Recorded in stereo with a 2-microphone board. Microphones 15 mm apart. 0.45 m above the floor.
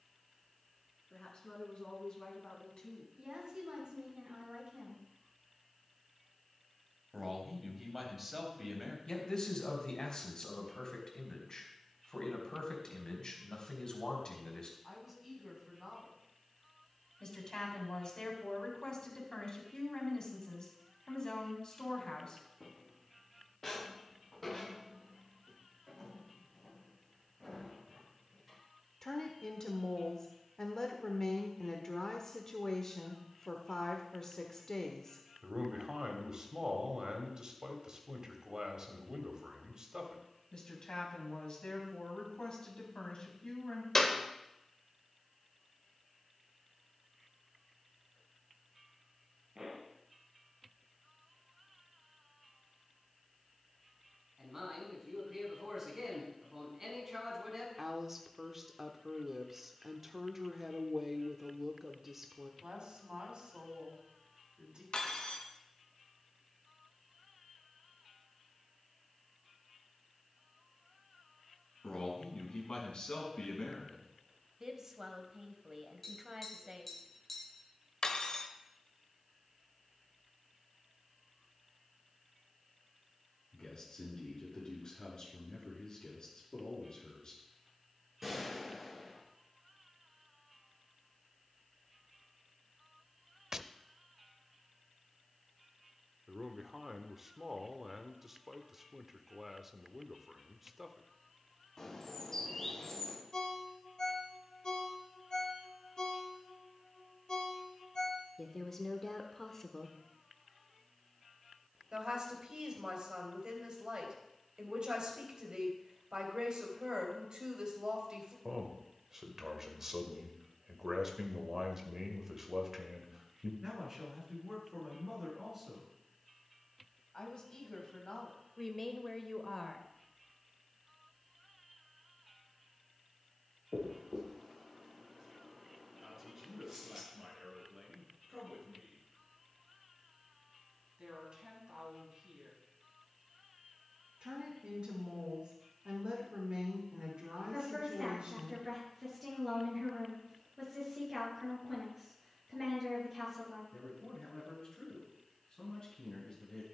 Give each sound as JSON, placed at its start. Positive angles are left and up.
{"t": 1.1, "sound": "a woman speaking", "side_deg": 60, "distance_m": 4.0}
{"t": 3.2, "sound": "a woman speaking", "side_deg": -60, "distance_m": 4.0}
{"t": 7.1, "sound": "a man speaking", "side_deg": -5, "distance_m": 3.0}
{"t": 9.1, "sound": "a man speaking", "side_deg": 40, "distance_m": 3.0}
{"t": 14.8, "sound": "a woman speaking", "side_deg": -5, "distance_m": 4.0}
{"t": 17.2, "sound": "a woman speaking", "side_deg": 40, "distance_m": 3.0}
{"t": 22.6, "sound": "footsteps", "side_deg": 30, "distance_m": 3.0}
{"t": 29.0, "sound": "a woman speaking", "side_deg": 30, "distance_m": 1.1}
{"t": 35.4, "sound": "a man speaking", "side_deg": -50, "distance_m": 2.0}
{"t": 40.5, "sound": "a woman speaking", "side_deg": 60, "distance_m": 3.0}
{"t": 44.0, "sound": "a clap", "side_deg": 30, "distance_m": 1.5}
{"t": 49.5, "sound": "a pop", "side_deg": -40, "distance_m": 3.0}
{"t": 54.4, "sound": "a man speaking", "side_deg": -20, "distance_m": 4.5}
{"t": 57.8, "sound": "a woman speaking", "side_deg": -15, "distance_m": 0.9}
{"t": 62.6, "sound": "a woman speaking", "side_deg": -65, "distance_m": 3.0}
{"t": 64.9, "sound": "cutlery clinking", "side_deg": 80, "distance_m": 2.5}
{"t": 71.8, "sound": "a man speaking", "side_deg": 65, "distance_m": 3.5}
{"t": 74.6, "sound": "a woman speaking", "side_deg": -25, "distance_m": 1.9}
{"t": 76.0, "sound": "tapping", "side_deg": 10, "distance_m": 3.5}
{"t": 78.0, "sound": "cutlery clinking", "side_deg": 55, "distance_m": 1.1}
{"t": 83.5, "sound": "a man speaking", "side_deg": 45, "distance_m": 5.5}
{"t": 88.2, "sound": "a gunshot", "side_deg": -10, "distance_m": 5.5}
{"t": 93.5, "sound": "tapping", "side_deg": -35, "distance_m": 0.5}
{"t": 96.3, "sound": "a man speaking", "side_deg": -15, "distance_m": 1.0}
{"t": 101.8, "sound": "a bird", "side_deg": 40, "distance_m": 2.5}
{"t": 103.3, "sound": "a ringtone", "side_deg": 40, "distance_m": 4.0}
{"t": 108.4, "sound": "a woman speaking", "side_deg": 20, "distance_m": 1.0}
{"t": 111.9, "sound": "a woman speaking", "side_deg": -55, "distance_m": 3.0}
{"t": 118.5, "sound": "a man speaking", "side_deg": -20, "distance_m": 1.8}
{"t": 123.6, "sound": "a man speaking", "side_deg": -10, "distance_m": 4.5}
{"t": 127.1, "sound": "a woman speaking", "side_deg": 60, "distance_m": 2.5}
{"t": 128.6, "sound": "a woman speaking", "side_deg": 5, "distance_m": 1.3}
{"t": 133.7, "sound": "a dropped coin", "side_deg": -15, "distance_m": 4.5}
{"t": 136.0, "sound": "a man speaking", "side_deg": -10, "distance_m": 5.5}
{"t": 141.0, "sound": "a woman speaking", "side_deg": -60, "distance_m": 4.0}
{"t": 144.2, "sound": "a woman speaking", "side_deg": -75, "distance_m": 3.5}
{"t": 147.5, "sound": "a woman speaking", "side_deg": 0, "distance_m": 6.0}
{"t": 153.7, "sound": "a man speaking", "side_deg": 45, "distance_m": 4.0}